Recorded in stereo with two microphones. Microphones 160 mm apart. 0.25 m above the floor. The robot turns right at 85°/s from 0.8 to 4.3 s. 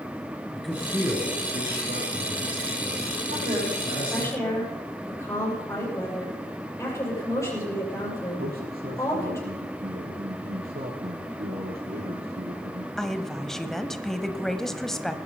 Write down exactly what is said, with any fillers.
You can feel it. After fresh air, calm, quiet weather, after the commotions we had gone through, all could drink. I advise you then to pay the greatest respect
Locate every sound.
0.5 s a man speaking: straight behind, 3 m; by 4.3 s 115° left, 3 m
3.3 s a woman speaking: 65° right, 8 m; by 9.4 s 20° left, 8 m
8.4 s a man speaking: 70° right (ahead or behind), 6 m
13.0 s a woman speaking: 5° left (ahead or behind), 1.0 m